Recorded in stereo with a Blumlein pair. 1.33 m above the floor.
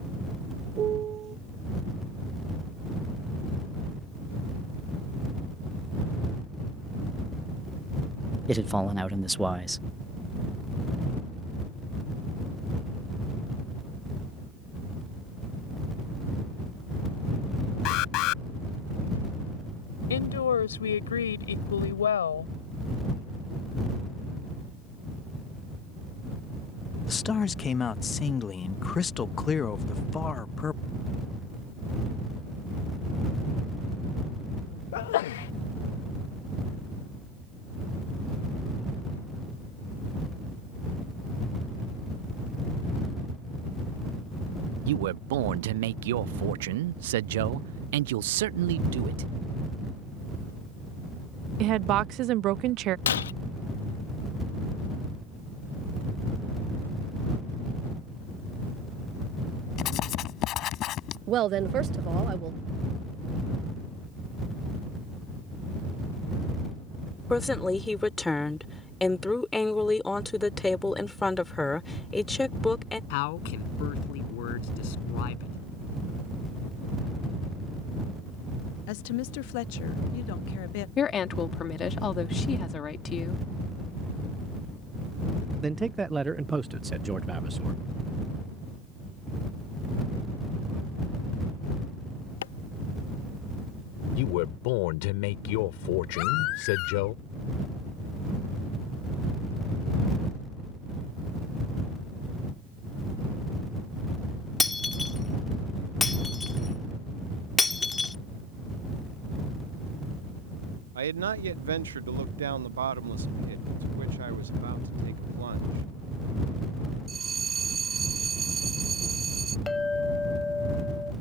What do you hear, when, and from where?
0.8 s a piano: 25° right
8.5 s a man speaking: 5° right
17.9 s an alarm: 40° left
20.1 s a woman speaking: 65° left
27.1 s a man speaking: 20° left
34.9 s a sneeze: 55° left
44.9 s a man speaking: 55° right
51.6 s a woman speaking: 35° right
53.1 s breaking glass: 65° left
59.8 s writing: 35° left
61.3 s a woman speaking: 30° right
67.3 s a woman speaking: 10° left
73.1 s a man speaking: 45° left
78.9 s a woman speaking: 45° left
81.0 s a woman speaking: 25° left
85.6 s a man speaking: 10° right
92.4 s chopping: 60° left
94.2 s a man speaking: 45° left
96.1 s a baby crying: 40° left
104.6 s breaking glass: 10° left
111.0 s a man speaking: 65° right
117.1 s a bell: 20° right
119.7 s a clink: 10° left